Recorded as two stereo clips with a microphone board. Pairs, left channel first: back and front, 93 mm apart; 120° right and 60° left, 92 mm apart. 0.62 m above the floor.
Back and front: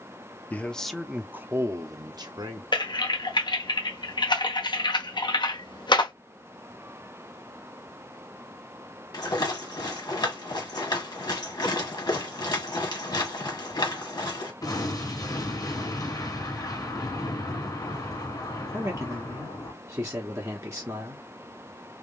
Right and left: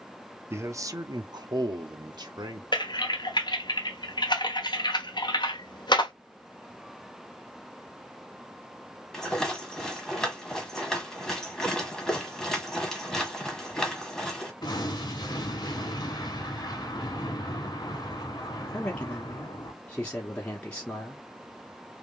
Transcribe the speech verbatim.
He had a certain cold and strength. I recommend you, she said with a happy smile.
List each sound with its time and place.
0.5 s a man speaking: 115° left, 0.8 m; by 2.6 s 25° left, 1.3 m
2.7 s typing on a keyboard: 150° right, 1.1 m
9.1 s a rattle: 155° left, 1.7 m
14.6 s an explosion: 145° right, 2 m
18.7 s a man speaking: 45° right, 1.4 m